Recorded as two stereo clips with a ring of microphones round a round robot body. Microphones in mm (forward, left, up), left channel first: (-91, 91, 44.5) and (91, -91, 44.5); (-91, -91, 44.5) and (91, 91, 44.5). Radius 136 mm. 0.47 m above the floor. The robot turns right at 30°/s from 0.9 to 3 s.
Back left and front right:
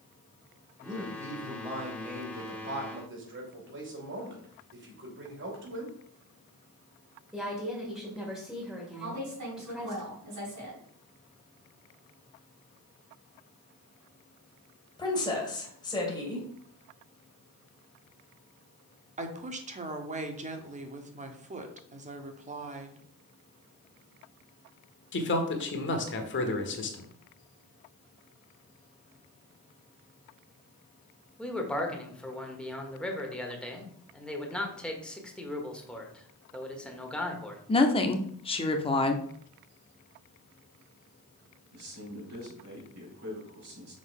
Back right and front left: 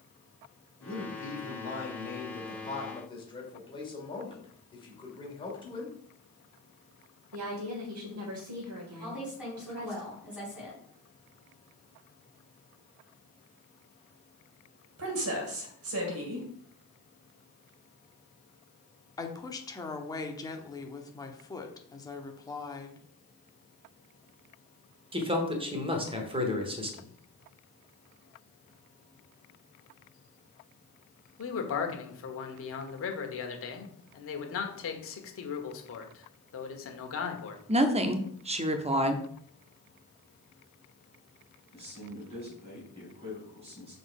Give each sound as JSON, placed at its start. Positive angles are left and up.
{"t": 0.8, "sound": "a man speaking", "azimuth_deg": -130, "distance_m": 2.5}
{"t": 7.3, "sound": "a woman speaking", "azimuth_deg": 40, "distance_m": 1.7}
{"t": 9.0, "sound": "a woman speaking", "azimuth_deg": -40, "distance_m": 4.0}
{"t": 15.0, "sound": "a woman speaking", "azimuth_deg": 65, "distance_m": 2.0}
{"t": 19.2, "sound": "a woman speaking", "azimuth_deg": -75, "distance_m": 1.0}
{"t": 25.1, "sound": "a man speaking", "azimuth_deg": 110, "distance_m": 1.3}
{"t": 31.4, "sound": "a man speaking", "azimuth_deg": -140, "distance_m": 1.3}
{"t": 37.7, "sound": "a woman speaking", "azimuth_deg": 85, "distance_m": 0.8}
{"t": 41.7, "sound": "a man speaking", "azimuth_deg": -20, "distance_m": 4.0}